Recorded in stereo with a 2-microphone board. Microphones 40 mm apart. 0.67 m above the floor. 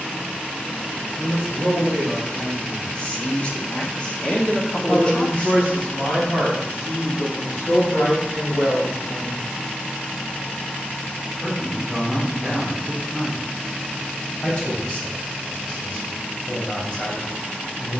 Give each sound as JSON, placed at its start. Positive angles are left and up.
{"t": 1.2, "sound": "a man speaking", "side_deg": 50, "distance_m": 4.5}
{"t": 2.9, "sound": "a man speaking", "side_deg": 25, "distance_m": 1.7}
{"t": 4.9, "sound": "a woman speaking", "side_deg": 30, "distance_m": 5.0}
{"t": 11.3, "sound": "a man speaking", "side_deg": 10, "distance_m": 3.5}
{"t": 14.4, "sound": "a man speaking", "side_deg": 25, "distance_m": 3.0}